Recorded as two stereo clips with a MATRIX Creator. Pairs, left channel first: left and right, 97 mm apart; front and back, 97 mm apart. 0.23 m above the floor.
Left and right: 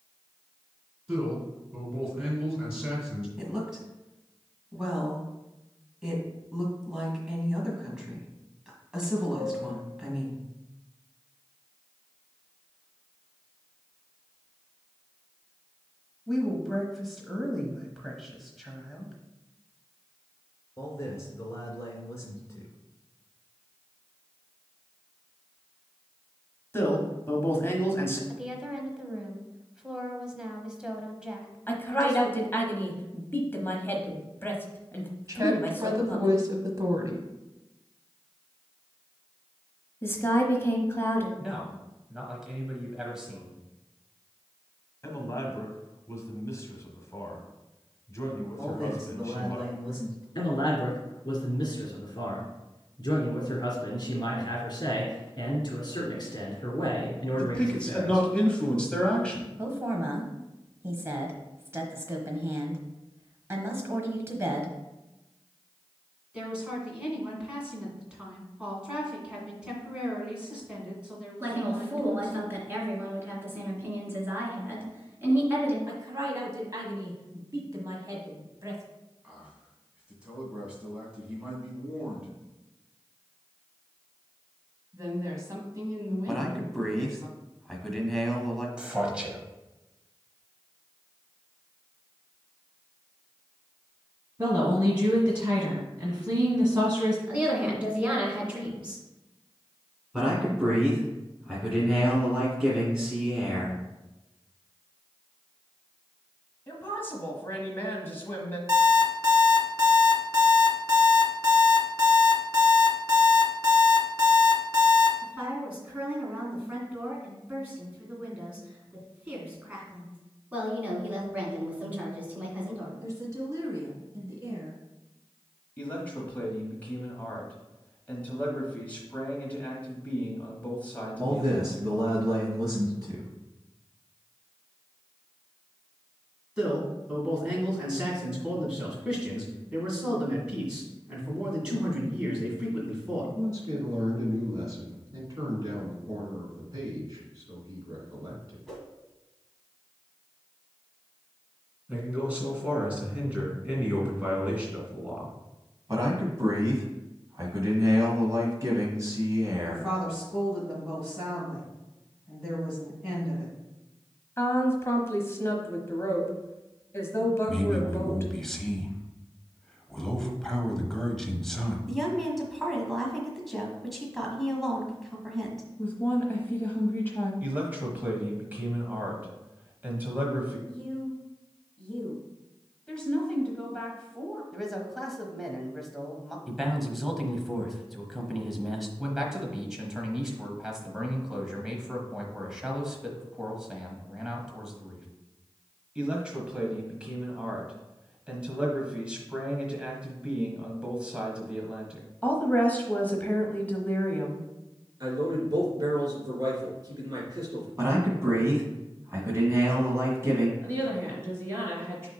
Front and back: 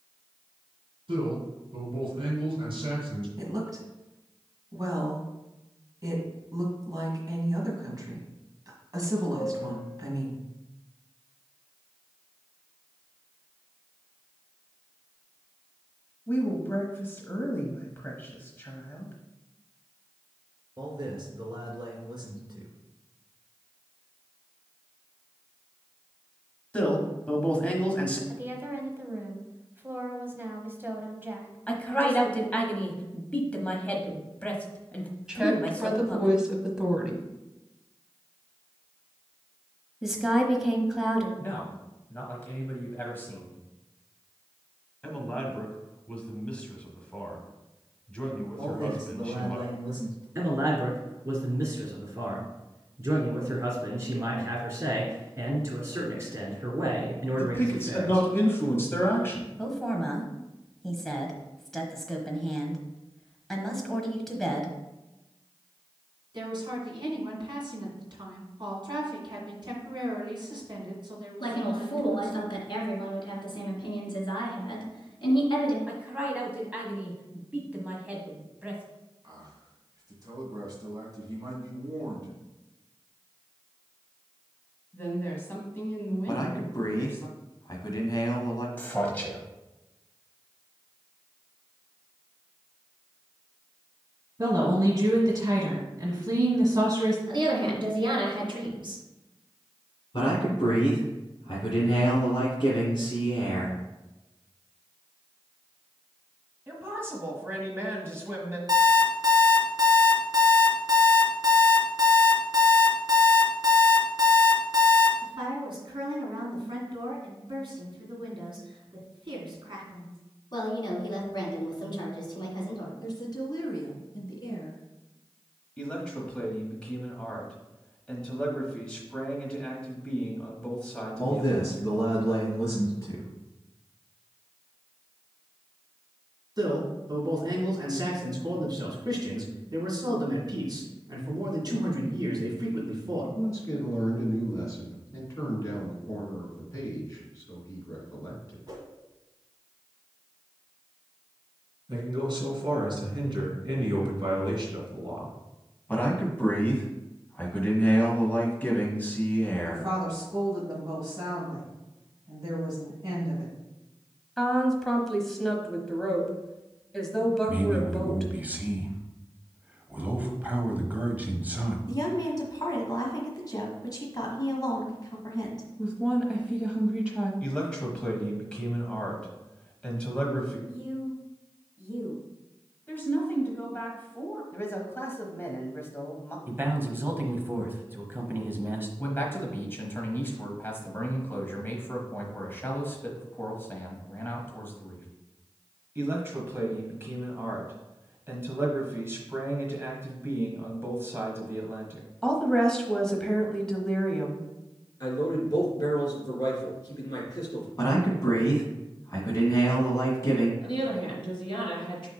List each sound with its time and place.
1.1 s a man speaking: 170° right, 3 m
3.4 s a woman speaking: 170° right, 1.9 m
9.4 s a piano: 45° right, 3.5 m
16.3 s a woman speaking: straight ahead, 0.9 m
20.8 s a man speaking: 145° left, 2.5 m
26.7 s a man speaking: 65° left, 1.2 m
28.3 s a woman speaking: 160° right, 1.0 m
31.7 s a woman speaking: 60° left, 1.0 m
35.3 s a woman speaking: 105° right, 1.1 m
40.0 s a woman speaking: 100° left, 1.0 m
41.4 s a man speaking: 20° right, 1.1 m
45.0 s a man speaking: 70° left, 1.3 m
48.6 s a man speaking: 175° right, 1.9 m
50.4 s a man speaking: 130° left, 2.5 m
57.3 s a man speaking: 25° left, 1.1 m
59.6 s a woman speaking: 85° right, 1.1 m
66.3 s a woman speaking: 165° right, 2 m
71.4 s a woman speaking: 25° right, 2.5 m
75.9 s a woman speaking: 110° right, 1.6 m
79.2 s a man speaking: 165° right, 1.9 m
84.9 s a woman speaking: 55° right, 1.8 m
86.3 s a man speaking: straight ahead, 1.2 m
88.8 s a man speaking: 30° right, 0.9 m
94.4 s a woman speaking: 150° right, 1.5 m
97.3 s a woman speaking: 165° right, 2 m
100.1 s a man speaking: 5° right, 1.9 m
106.7 s a woman speaking: 135° left, 1.2 m
108.7 s an alarm clock: 140° right, 1.5 m
115.2 s a woman speaking: 165° right, 3 m
120.5 s a woman speaking: 20° right, 2.5 m
123.0 s a woman speaking: 40° right, 2 m
125.8 s a man speaking: 70° left, 1.2 m
131.2 s a man speaking: 50° right, 3.5 m
136.6 s a man speaking: 165° right, 2 m
143.3 s a man speaking: 50° right, 2.5 m
148.7 s a whoosh: 175° left, 1.6 m
151.9 s a man speaking: 165° right, 2.5 m
155.9 s a man speaking: 60° right, 1.7 m
159.6 s a woman speaking: 165° right, 1.8 m
164.4 s a woman speaking: 85° left, 1.1 m
167.5 s a man speaking: 165° left, 0.9 m
171.9 s a woman speaking: straight ahead, 1.4 m
175.8 s a woman speaking: 115° left, 1.0 m
177.4 s a man speaking: 60° right, 1.4 m
180.7 s a woman speaking: 145° left, 1.6 m
182.9 s a woman speaking: 30° left, 1.5 m
184.5 s a man speaking: 5° left, 1.0 m
186.5 s a man speaking: straight behind, 1.0 m
189.0 s a man speaking: 15° right, 1.2 m
195.9 s a man speaking: 155° right, 1.2 m
202.2 s a woman speaking: 70° left, 1.0 m
205.0 s a man speaking: 45° right, 3 m
207.8 s a man speaking: 40° right, 2 m
210.6 s a woman speaking: 30° right, 3 m